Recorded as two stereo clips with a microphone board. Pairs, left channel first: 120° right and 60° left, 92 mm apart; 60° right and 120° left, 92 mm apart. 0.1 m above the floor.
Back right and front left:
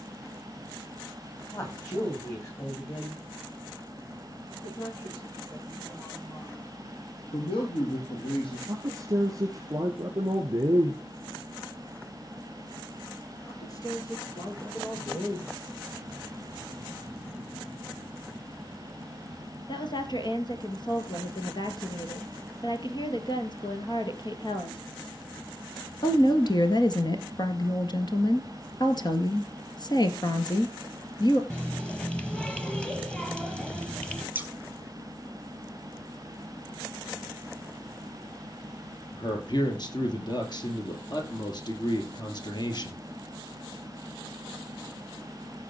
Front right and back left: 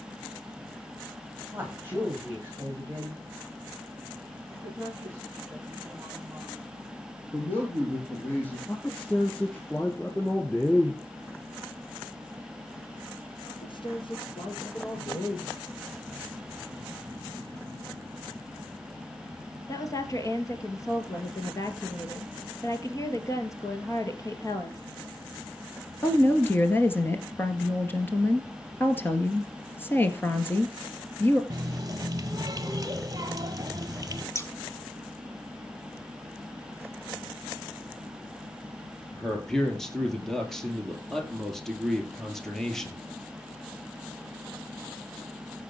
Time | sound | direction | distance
1.5 | a man speaking | 170° right | 6.5 m
4.5 | a woman speaking | 175° right | 10 m
7.3 | a man speaking | 130° right | 4 m
8.7 | a man speaking | 15° left | 3 m
13.5 | a man speaking | 75° right | 4 m
19.7 | a woman speaking | 105° right | 2 m
26.0 | a woman speaking | 120° right | 1.9 m
31.5 | a running tap | 165° left | 1.6 m
34.4 | scissors | 5° right | 1.4 m
39.1 | a man speaking | 145° right | 2.5 m